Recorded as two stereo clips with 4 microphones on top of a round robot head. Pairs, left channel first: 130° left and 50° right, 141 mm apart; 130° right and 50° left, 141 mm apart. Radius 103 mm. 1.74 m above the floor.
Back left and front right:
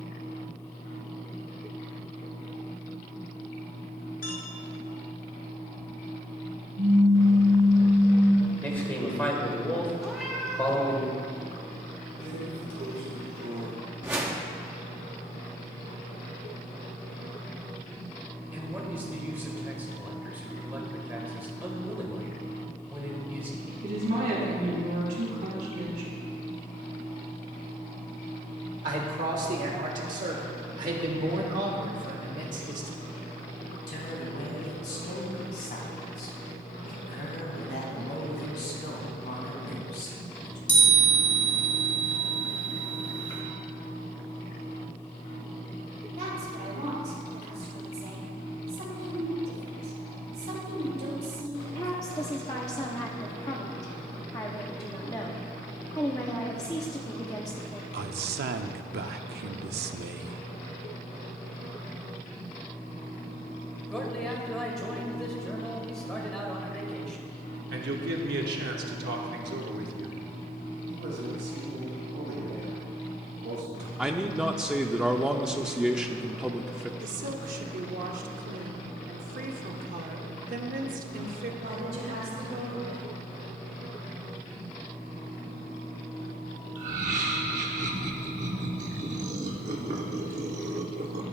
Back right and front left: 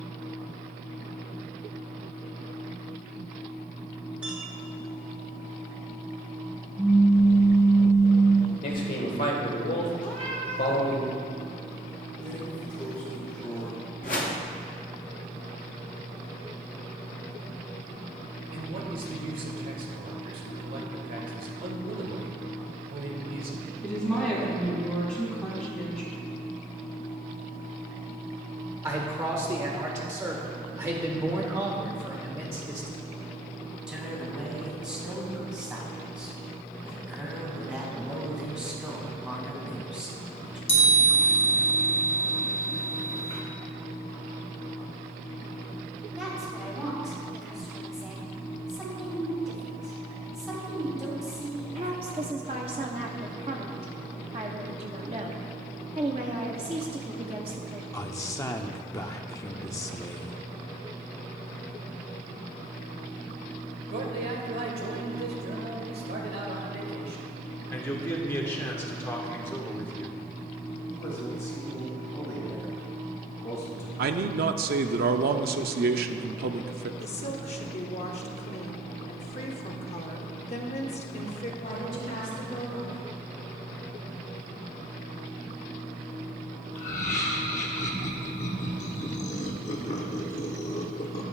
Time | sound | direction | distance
4.2 | a clink | 130° left | 0.8 m
6.8 | a pop | 15° right | 1.1 m
8.6 | a man speaking | 155° right | 1.7 m
10.0 | a cat meowing | 140° right | 1.0 m
12.2 | a drawer | 45° right | 3 m
14.0 | a whoosh | 120° right | 0.6 m
18.5 | a man speaking | 25° left | 1.7 m
23.8 | a woman speaking | 45° right | 2.5 m
28.8 | a man speaking | 15° right | 1.6 m
33.9 | a woman speaking | 135° left | 2.5 m
40.7 | a chime | 175° right | 1.5 m
46.2 | a woman speaking | 35° right | 2.5 m
51.8 | a woman speaking | 75° left | 0.6 m
57.9 | a man speaking | 55° right | 0.5 m
63.9 | a man speaking | 40° left | 1.7 m
67.7 | a man speaking | 55° right | 1.0 m
70.9 | a man speaking | 55° right | 3 m
74.0 | a man speaking | 30° left | 0.5 m
77.0 | a woman speaking | 80° right | 0.8 m
81.6 | a woman speaking | 80° right | 3 m
86.8 | laughter | 90° right | 1.1 m